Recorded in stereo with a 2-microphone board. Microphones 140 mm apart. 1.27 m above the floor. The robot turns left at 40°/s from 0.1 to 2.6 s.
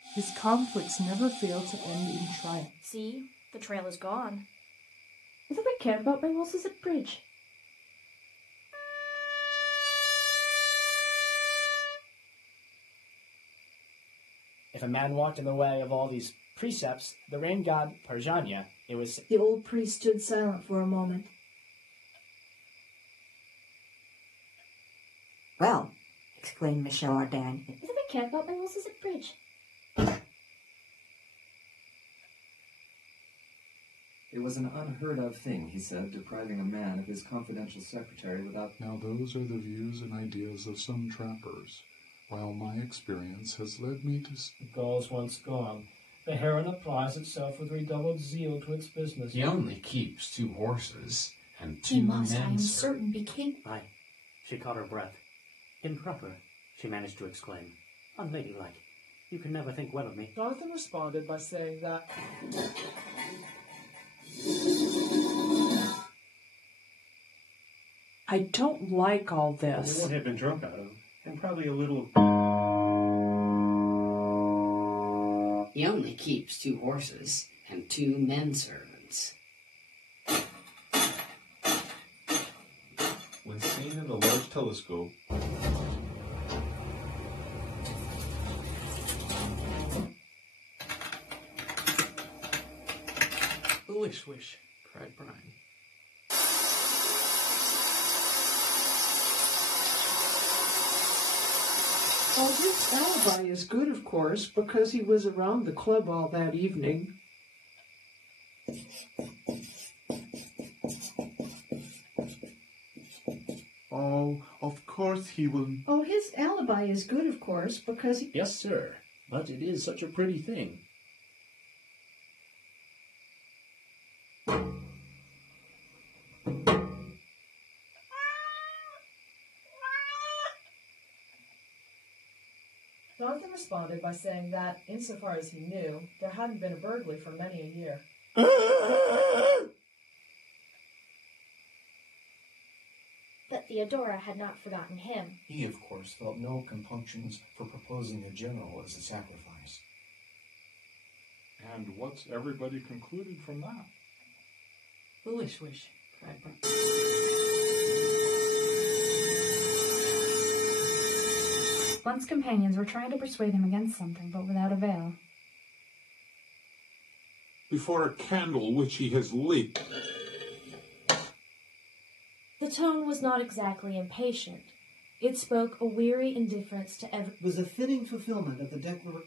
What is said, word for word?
His conflicts never fail to end in triumph. See? The trail is gone. All that we care about by Walls is a bridge. If a man walked in the way of all these precepts, the rain god Parjanya, it was... The old priest stood silent for a moment. Well, exclaimed Michel Ardan, all that we care about by Walls is a bridge. It was an unheard-of thing, he said, depriving a man of his confidential secretary without... Now those are the views and ideas of some trappers, while my experience has led me to... The Gauls once gone, the heron applies itself with redoubled zeal to its business. He only keeps two horses, and two men... He must, I am certain, be king... Aye. She caught her breath. Improper, she managed to exclaim. Unladylike. You can never think well of me. Jonathan responded by saying that... I don't like all this. What had been drunk out of, and probably a little... He only keeps two horses and two men servants. When seen in a large telescope, Foolish wish, cried Brian. Well, Rick's alibi is good, of course, because he was around the club all that evening. Oh, of course he will... Oh, his alibi is good, of course, because he... Yes, sir, but it is such a pretty thing. Jonathan responded by saying that, insofar as he knew, there hadn't been a burglary for many a year. But Theodora had not forgotten him. He, of course, felt no compunctions for proposing the general as a sacrifice. And what's everybody concluded from that? Foolish wish, cried Brian. Blunt's companions were trying to persuade him against something, but without avail. Before a candle which he has lit. The tone was not exactly impatient. It spoke a weary indifference to every... It was a fitting fulfillment of the declaration.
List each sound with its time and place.
0.2 s a woman speaking: 5° left, 0.6 m; by 2.7 s 90° right, 0.6 m
2.8 s a woman speaking: centre (ahead or behind), 0.9 m
5.5 s a woman speaking: 10° left (ahead or behind), 0.6 m
8.7 s a trumpet: centre (ahead or behind), 1.4 m
14.7 s a man speaking: 45° left (ahead or behind), 0.5 m
19.3 s a woman speaking: 50° right (ahead or behind), 1.3 m
25.6 s a woman speaking: 25° left (ahead or behind), 0.7 m
27.8 s a woman speaking: 45° right (ahead or behind), 1.2 m
30.0 s a door slam: 35° right (ahead or behind), 0.9 m
34.3 s a man speaking: 80° right, 1.2 m
38.8 s a man speaking: 35° left (ahead or behind), 0.6 m
44.6 s a man speaking: 25° right (ahead or behind), 2.0 m
49.3 s a man speaking: 20° right (ahead or behind), 2.0 m
51.9 s a woman speaking: 80° right, 1.6 m
53.6 s a man speaking: 25° left (ahead or behind), 0.8 m
60.4 s a woman speaking: 45° right (ahead or behind), 0.7 m
62.1 s dishes clattering: 45° left (ahead or behind), 1.0 m
68.3 s a woman speaking: 15° left (ahead or behind), 0.8 m
69.7 s a man speaking: 75° right (ahead or behind), 1.2 m
72.2 s a piano: 5° right (ahead or behind), 1.1 m
75.8 s a man speaking: 85° right, 1.3 m
80.3 s a rattle: 5° right (ahead or behind), 1.7 m
83.5 s a man speaking: 40° right (ahead or behind), 1.7 m
85.3 s a cupboard door: 30° right (ahead or behind), 2.0 m
90.8 s typing on a keyboard: 20° left (ahead or behind), 0.7 m
93.9 s a woman speaking: 5° right (ahead or behind), 0.9 m
96.3 s frying: 25° right (ahead or behind), 1.0 m
102.4 s a woman speaking: 40° right (ahead or behind), 1.4 m
108.7 s writing: 60° right (ahead or behind), 0.5 m
113.9 s a man speaking: centre (ahead or behind), 0.7 m
115.9 s a woman speaking: 70° right (ahead or behind), 1.3 m
118.3 s a man speaking: 60° right (ahead or behind), 0.6 m
124.5 s tapping: 30° right (ahead or behind), 0.6 m
128.1 s a cat meowing: 10° left (ahead or behind), 1.0 m
133.2 s a woman speaking: 60° right (ahead or behind), 1.1 m
138.4 s a scream: 35° right (ahead or behind), 0.6 m
143.5 s a woman speaking: 50° left (ahead or behind), 0.7 m
145.5 s a man speaking: 55° right (ahead or behind), 1.5 m
151.6 s a man speaking: 5° right (ahead or behind), 1.0 m
155.2 s a woman speaking: 40° right (ahead or behind), 1.6 m
156.6 s an alarm: 30° right (ahead or behind), 1.3 m
162.1 s a woman speaking: 10° right (ahead or behind), 1.0 m
167.7 s a man speaking: 45° right (ahead or behind), 1.2 m
169.8 s a clunk: 45° left (ahead or behind), 0.6 m
172.6 s a woman speaking: 40° right (ahead or behind), 0.7 m
177.4 s a man speaking: 65° right (ahead or behind), 1.2 m